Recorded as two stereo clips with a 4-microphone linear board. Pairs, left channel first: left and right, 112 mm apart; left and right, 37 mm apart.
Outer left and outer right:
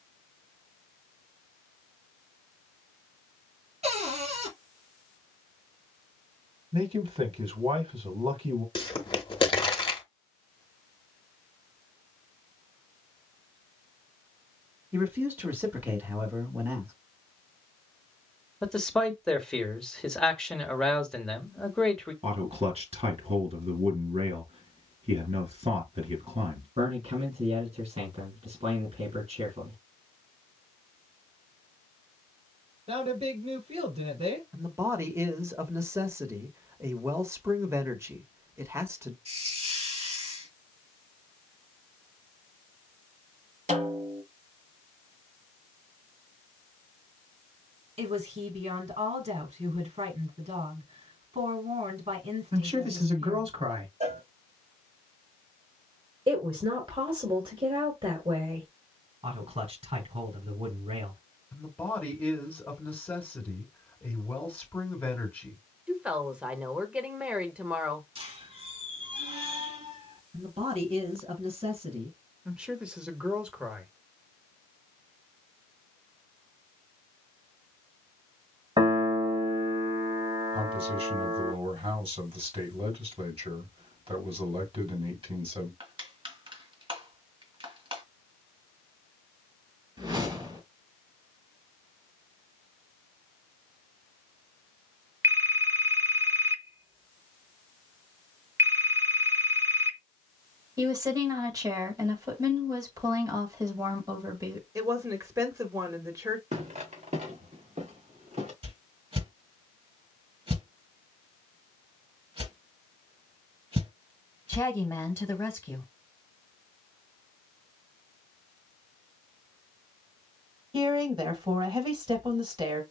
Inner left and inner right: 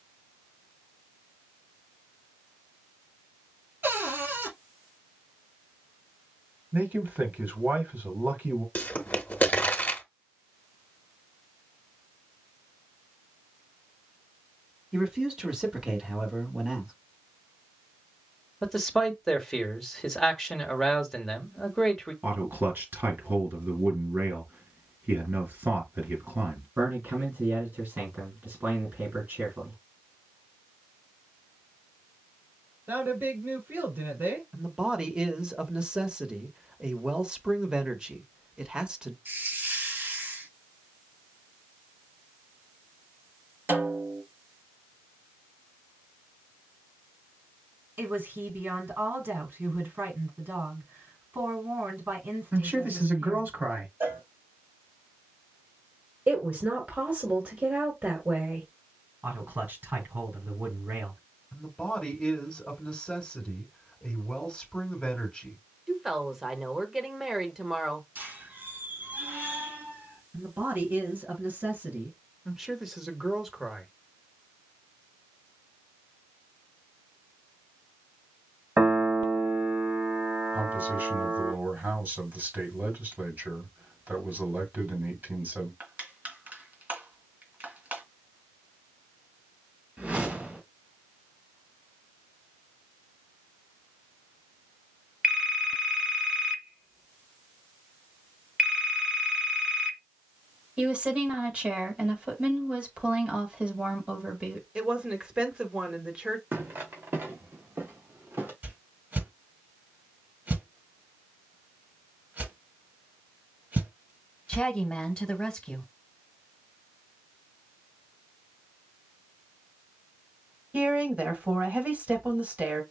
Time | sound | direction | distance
3.8 | a cupboard door | 70° right (ahead or behind) | 3 m
6.7 | a man speaking | 55° right (ahead or behind) | 2 m
8.8 | a pop | 45° left (ahead or behind) | 0.9 m
14.9 | a man speaking | 20° right (ahead or behind) | 1.3 m
18.6 | a man speaking | 5° left (ahead or behind) | 0.9 m
22.2 | a man speaking | 65° right (ahead or behind) | 2.5 m
26.8 | a man speaking | 70° right (ahead or behind) | 2.5 m
32.9 | a woman speaking | 65° right (ahead or behind) | 4 m
34.5 | a man speaking | 25° right (ahead or behind) | 0.9 m
39.2 | a hiss | 65° right (ahead or behind) | 2.0 m
43.7 | a snare drum | 85° right | 3.5 m
48.0 | a woman speaking | 75° right (ahead or behind) | 3 m
52.5 | a man speaking | 60° right (ahead or behind) | 2 m
54.0 | a cowbell | 80° right | 3.5 m
56.3 | a woman speaking | 50° right (ahead or behind) | 1.4 m
59.2 | a man speaking | 65° right (ahead or behind) | 3 m
61.5 | a man speaking | 15° left (ahead or behind) | 1.5 m
65.9 | a woman speaking | 10° right (ahead or behind) | 1.0 m
68.2 | a squeak | 60° right (ahead or behind) | 2.5 m
70.3 | a man speaking | 60° right (ahead or behind) | 2 m
72.5 | a man speaking | 10° right (ahead or behind) | 1.1 m
78.8 | a piano | 45° right (ahead or behind) | 1.6 m
80.5 | a man speaking | 55° right (ahead or behind) | 2.5 m
85.8 | crushing | 50° right (ahead or behind) | 1.9 m
90.0 | a whoosh | 40° right (ahead or behind) | 1.7 m
95.2 | a phone ringing | 20° right (ahead or behind) | 0.9 m
100.8 | a woman speaking | 35° right (ahead or behind) | 1.6 m
104.8 | a woman speaking | 30° right (ahead or behind) | 1.2 m
106.5 | footsteps | 80° right | 1.8 m
108.6 | a whoosh | 55° right (ahead or behind) | 1.5 m
114.5 | a woman speaking | 25° left (ahead or behind) | 1.5 m
120.7 | a woman speaking | 45° right (ahead or behind) | 1.7 m